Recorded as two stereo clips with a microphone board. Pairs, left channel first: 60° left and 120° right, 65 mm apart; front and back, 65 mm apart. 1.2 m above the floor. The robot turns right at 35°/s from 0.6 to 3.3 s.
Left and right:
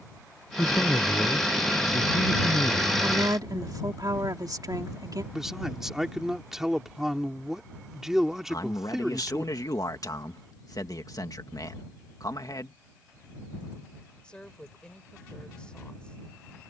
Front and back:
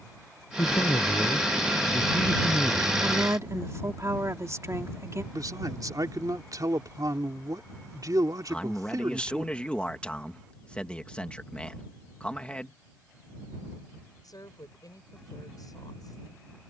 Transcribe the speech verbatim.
Incredibly, it seemed to me. The lead and the full power of his strength again. Besides, I could not tell upon what geological I'm ready as soon as you are, Tom, said the eccentric man. Come ahead. Serve with any preferred sauce.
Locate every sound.
0.6 s a man speaking: 5° left; by 2.9 s 85° left
3.0 s a woman speaking: 150° right; by 5.2 s 140° right
5.3 s a man speaking: 155° left
8.5 s a man speaking: 70° left
14.2 s a woman speaking: 15° right